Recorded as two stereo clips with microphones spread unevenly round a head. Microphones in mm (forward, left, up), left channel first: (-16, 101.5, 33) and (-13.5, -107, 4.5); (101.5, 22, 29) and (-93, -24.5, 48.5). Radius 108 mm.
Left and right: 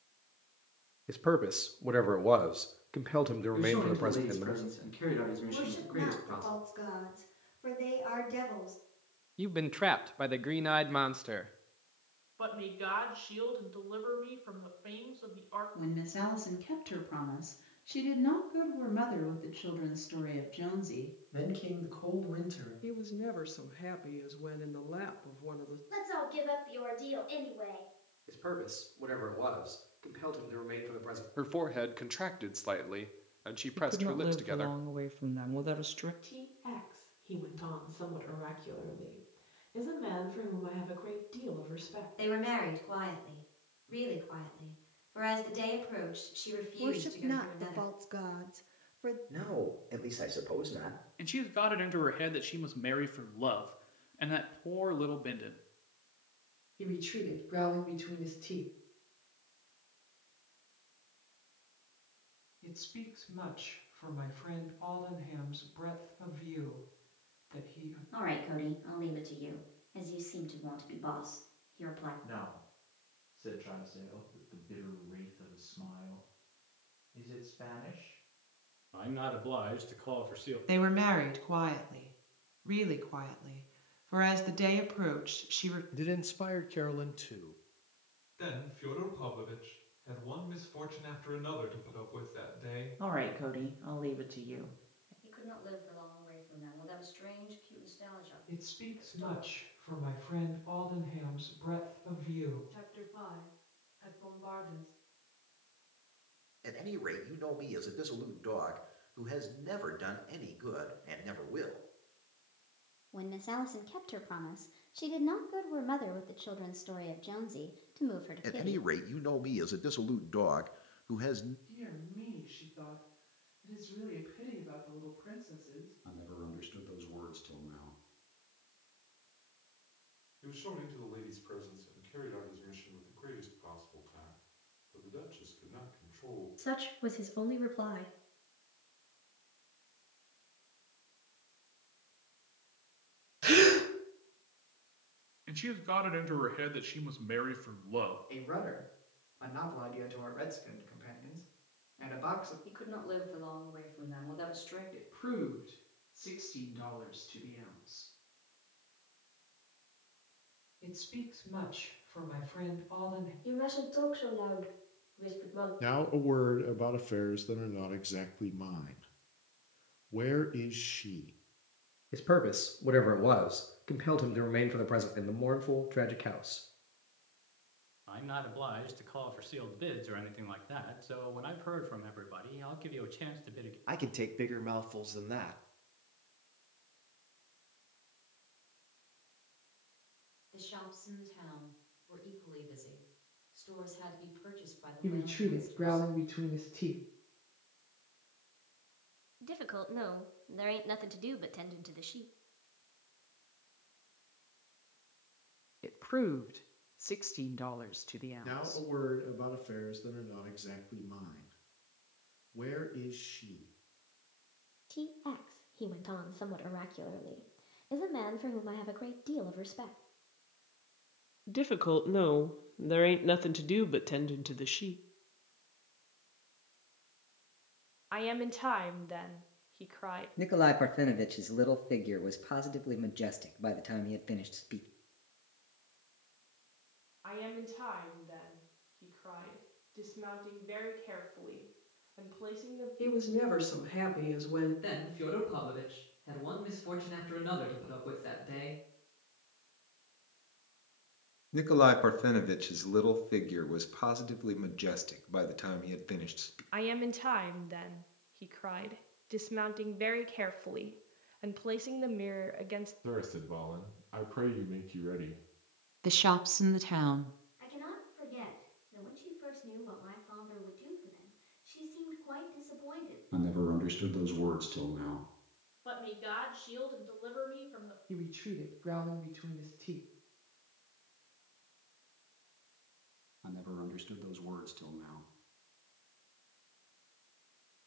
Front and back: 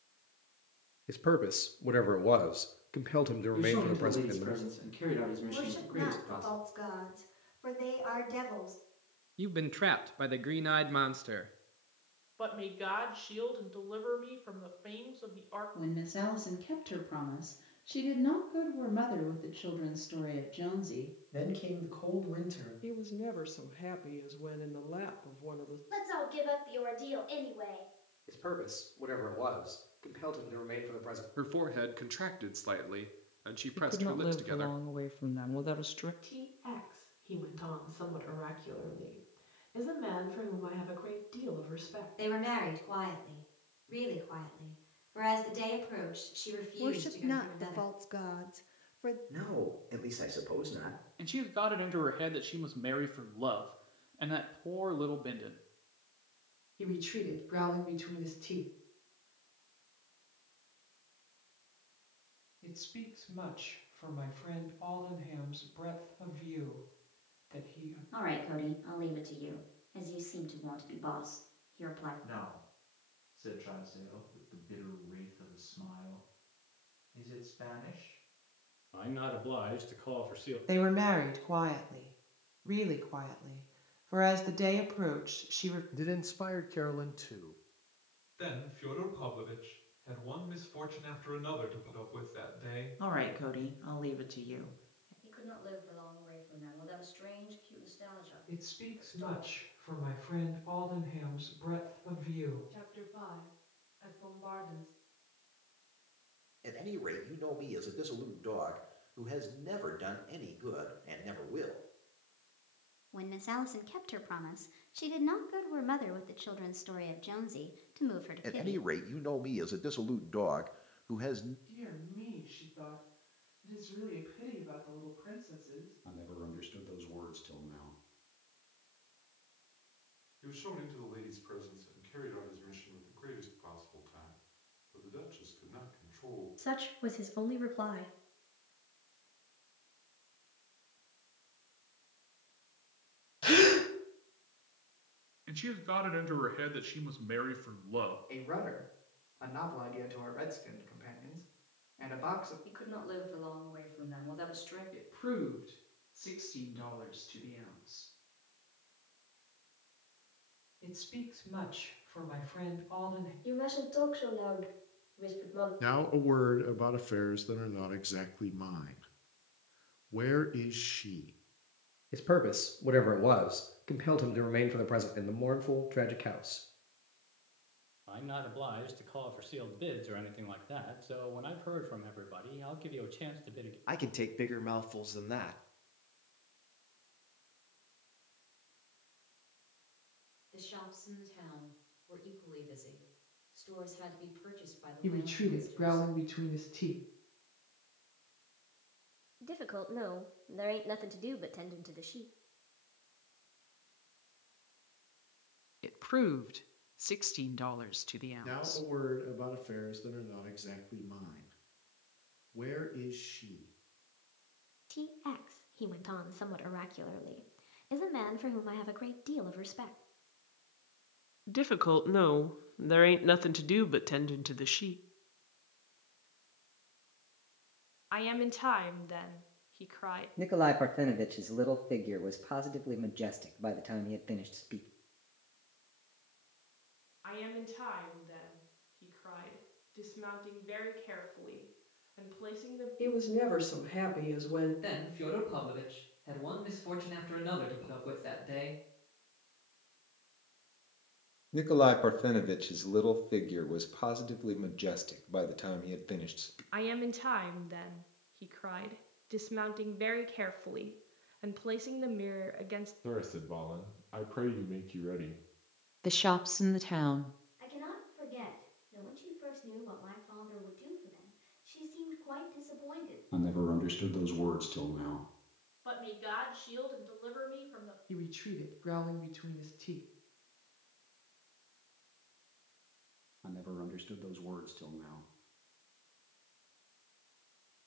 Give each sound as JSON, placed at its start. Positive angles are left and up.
{"t": 1.1, "sound": "a man speaking", "azimuth_deg": 10, "distance_m": 0.6}
{"t": 3.5, "sound": "a man speaking", "azimuth_deg": 70, "distance_m": 5.0}
{"t": 5.5, "sound": "a woman speaking", "azimuth_deg": 30, "distance_m": 6.5}
{"t": 9.4, "sound": "a man speaking", "azimuth_deg": 180, "distance_m": 0.6}
{"t": 12.4, "sound": "a woman speaking", "azimuth_deg": -75, "distance_m": 2.5}
{"t": 15.8, "sound": "a woman speaking", "azimuth_deg": 80, "distance_m": 3.5}
{"t": 21.3, "sound": "a man speaking", "azimuth_deg": 70, "distance_m": 4.0}
{"t": 22.8, "sound": "a woman speaking", "azimuth_deg": 70, "distance_m": 1.1}
{"t": 25.9, "sound": "a woman speaking", "azimuth_deg": 45, "distance_m": 6.5}
{"t": 28.3, "sound": "a man speaking", "azimuth_deg": -60, "distance_m": 3.5}
{"t": 31.4, "sound": "a man speaking", "azimuth_deg": 180, "distance_m": 0.9}
{"t": 33.8, "sound": "a woman speaking", "azimuth_deg": -40, "distance_m": 0.6}
{"t": 36.2, "sound": "a woman speaking", "azimuth_deg": 25, "distance_m": 6.0}
{"t": 42.2, "sound": "a woman speaking", "azimuth_deg": 55, "distance_m": 5.5}
{"t": 46.8, "sound": "a woman speaking", "azimuth_deg": -35, "distance_m": 0.9}
{"t": 49.3, "sound": "a man speaking", "azimuth_deg": -135, "distance_m": 2.0}
{"t": 51.2, "sound": "a man speaking", "azimuth_deg": 130, "distance_m": 0.9}
{"t": 56.8, "sound": "a woman speaking", "azimuth_deg": 35, "distance_m": 4.5}
{"t": 62.6, "sound": "a woman speaking", "azimuth_deg": 70, "distance_m": 4.0}
{"t": 68.1, "sound": "a woman speaking", "azimuth_deg": 50, "distance_m": 4.5}
{"t": 72.2, "sound": "a man speaking", "azimuth_deg": 20, "distance_m": 3.0}
{"t": 78.9, "sound": "a man speaking", "azimuth_deg": -40, "distance_m": 2.0}
{"t": 80.7, "sound": "a woman speaking", "azimuth_deg": -90, "distance_m": 1.5}
{"t": 85.9, "sound": "a man speaking", "azimuth_deg": 90, "distance_m": 0.6}
{"t": 88.4, "sound": "a man speaking", "azimuth_deg": 45, "distance_m": 8.0}
{"t": 93.0, "sound": "a woman speaking", "azimuth_deg": -5, "distance_m": 1.7}
{"t": 95.2, "sound": "a woman speaking", "azimuth_deg": 45, "distance_m": 7.5}
{"t": 98.5, "sound": "a woman speaking", "azimuth_deg": 55, "distance_m": 6.5}
{"t": 102.7, "sound": "a woman speaking", "azimuth_deg": 60, "distance_m": 7.5}
{"t": 106.6, "sound": "a man speaking", "azimuth_deg": -110, "distance_m": 2.0}
{"t": 113.1, "sound": "a woman speaking", "azimuth_deg": 20, "distance_m": 1.1}
{"t": 118.4, "sound": "a man speaking", "azimuth_deg": 105, "distance_m": 0.5}
{"t": 121.7, "sound": "a woman speaking", "azimuth_deg": 45, "distance_m": 5.0}
{"t": 126.0, "sound": "a man speaking", "azimuth_deg": 70, "distance_m": 3.5}
{"t": 130.4, "sound": "a man speaking", "azimuth_deg": 30, "distance_m": 6.0}
{"t": 136.6, "sound": "a woman speaking", "azimuth_deg": 50, "distance_m": 2.0}
{"t": 143.4, "sound": "a gasp", "azimuth_deg": -50, "distance_m": 2.0}
{"t": 145.5, "sound": "a man speaking", "azimuth_deg": -135, "distance_m": 1.3}
{"t": 148.3, "sound": "a man speaking", "azimuth_deg": 60, "distance_m": 4.0}
{"t": 152.7, "sound": "a woman speaking", "azimuth_deg": 25, "distance_m": 4.5}
{"t": 154.9, "sound": "a woman speaking", "azimuth_deg": 50, "distance_m": 3.5}
{"t": 160.8, "sound": "a woman speaking", "azimuth_deg": 40, "distance_m": 8.0}
{"t": 163.4, "sound": "a woman speaking", "azimuth_deg": 55, "distance_m": 7.5}
{"t": 165.8, "sound": "a man speaking", "azimuth_deg": 40, "distance_m": 0.8}
{"t": 172.1, "sound": "a man speaking", "azimuth_deg": 60, "distance_m": 0.8}
{"t": 178.1, "sound": "a man speaking", "azimuth_deg": -105, "distance_m": 1.4}
{"t": 183.9, "sound": "a man speaking", "azimuth_deg": -35, "distance_m": 0.9}
{"t": 190.5, "sound": "a woman speaking", "azimuth_deg": 50, "distance_m": 8.0}
{"t": 195.0, "sound": "a woman speaking", "azimuth_deg": 15, "distance_m": 1.5}
{"t": 199.4, "sound": "a woman speaking", "azimuth_deg": -90, "distance_m": 0.8}
{"t": 205.8, "sound": "a woman speaking", "azimuth_deg": 15, "distance_m": 0.5}
{"t": 208.4, "sound": "a man speaking", "azimuth_deg": 55, "distance_m": 1.7}
{"t": 214.9, "sound": "a woman speaking", "azimuth_deg": 20, "distance_m": 1.0}
{"t": 221.5, "sound": "a woman speaking", "azimuth_deg": 30, "distance_m": 0.5}
{"t": 228.1, "sound": "a woman speaking", "azimuth_deg": 0, "distance_m": 0.8}
{"t": 230.4, "sound": "a man speaking", "azimuth_deg": 115, "distance_m": 0.7}
{"t": 237.2, "sound": "a woman speaking", "azimuth_deg": -15, "distance_m": 3.0}
{"t": 243.0, "sound": "a woman speaking", "azimuth_deg": 65, "distance_m": 3.0}
{"t": 244.8, "sound": "a man speaking", "azimuth_deg": 60, "distance_m": 3.0}
{"t": 251.5, "sound": "a man speaking", "azimuth_deg": 80, "distance_m": 1.0}
{"t": 256.7, "sound": "a woman speaking", "azimuth_deg": -140, "distance_m": 0.8}
{"t": 263.0, "sound": "a man speaking", "azimuth_deg": -75, "distance_m": 1.3}
{"t": 266.0, "sound": "a woman speaking", "azimuth_deg": -75, "distance_m": 0.6}
{"t": 267.6, "sound": "a woman speaking", "azimuth_deg": 65, "distance_m": 7.5}
{"t": 273.3, "sound": "a man speaking", "azimuth_deg": -45, "distance_m": 2.0}
{"t": 275.9, "sound": "a woman speaking", "azimuth_deg": 30, "distance_m": 5.0}
{"t": 278.1, "sound": "a woman speaking", "azimuth_deg": -5, "distance_m": 1.5}
{"t": 283.4, "sound": "a man speaking", "azimuth_deg": -90, "distance_m": 1.7}